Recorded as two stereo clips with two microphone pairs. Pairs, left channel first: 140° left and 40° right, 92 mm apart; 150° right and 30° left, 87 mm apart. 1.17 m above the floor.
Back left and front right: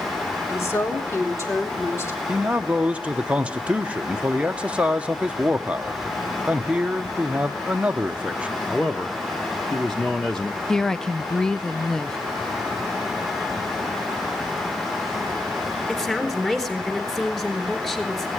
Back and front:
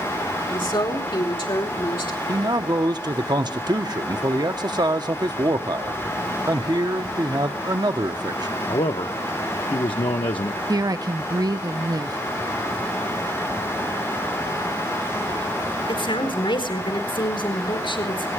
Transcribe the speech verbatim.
And so he returned most. He now goes to the Constitution for the exercise of his war power. And here we have another fiction. However, he was known as an... Here I can breathe and live. It sounds nicer than it seems in the book she was...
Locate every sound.
0.5 s a woman speaking: 160° right, 3 m
2.3 s a man speaking: 35° left, 0.8 m
8.7 s a man speaking: 135° right, 0.7 m
10.7 s a woman speaking: 60° left, 0.6 m
15.9 s a woman speaking: 140° right, 4 m